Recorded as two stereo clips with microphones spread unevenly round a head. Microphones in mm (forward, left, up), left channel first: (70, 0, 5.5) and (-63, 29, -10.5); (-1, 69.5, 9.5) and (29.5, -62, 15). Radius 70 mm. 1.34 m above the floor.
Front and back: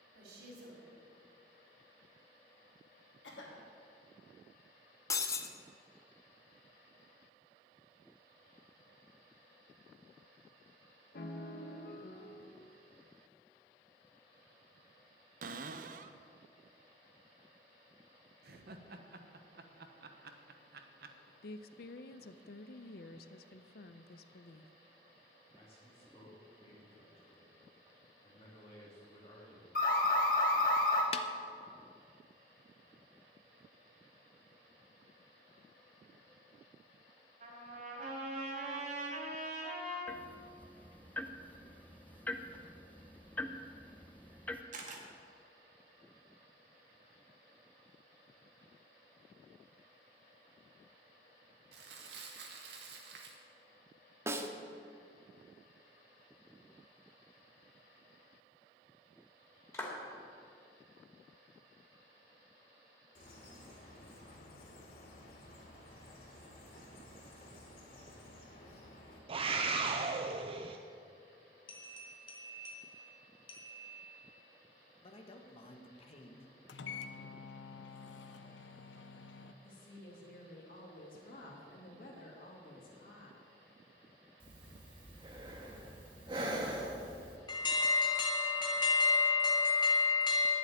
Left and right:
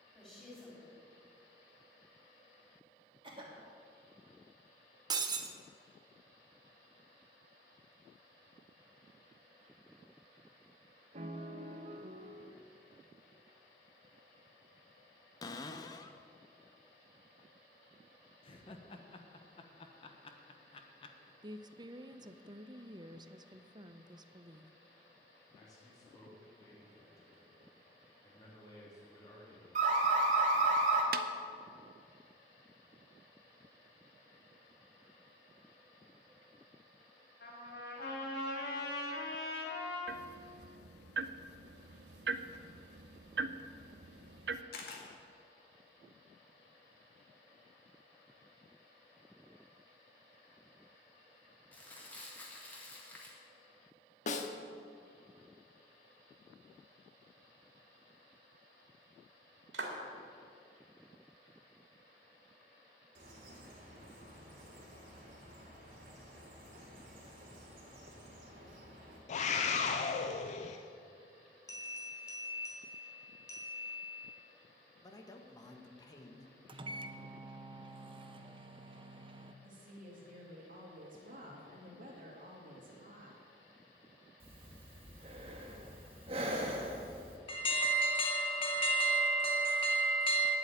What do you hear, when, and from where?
0.1 s a woman speaking: 170° right, 4 m
3.2 s a cough: 20° right, 3 m
5.1 s breaking glass: 50° right, 0.8 m
11.1 s a piano: 35° right, 1.0 m
15.4 s a cupboard door: 165° left, 0.7 m
18.4 s laughter: 160° left, 1.2 m
21.4 s a woman speaking: 15° right, 0.6 m
25.6 s a man speaking: 40° left, 3 m
29.8 s an alarm: 40° right, 1.9 m
31.1 s a snare drum: 60° right, 0.6 m
37.4 s a trumpet: 125° left, 4.5 m
40.1 s ticking: 90° right, 0.5 m
44.7 s a camera shutter: 130° left, 1.9 m
51.7 s crumpling: 175° right, 1.8 m
54.3 s a snare drum: 95° left, 1.0 m
59.7 s a clap: 85° right, 2 m
63.1 s a bird: 50° right, 3.5 m
69.3 s a scream: 130° left, 0.6 m
71.7 s a bell: 35° left, 3 m
75.0 s a man speaking: 40° left, 1.4 m
76.7 s a microwave: 20° right, 0.6 m
79.6 s a woman speaking: 45° right, 2.5 m
84.4 s breathing: 130° right, 1.4 m
87.5 s an alarm: 50° left, 1.5 m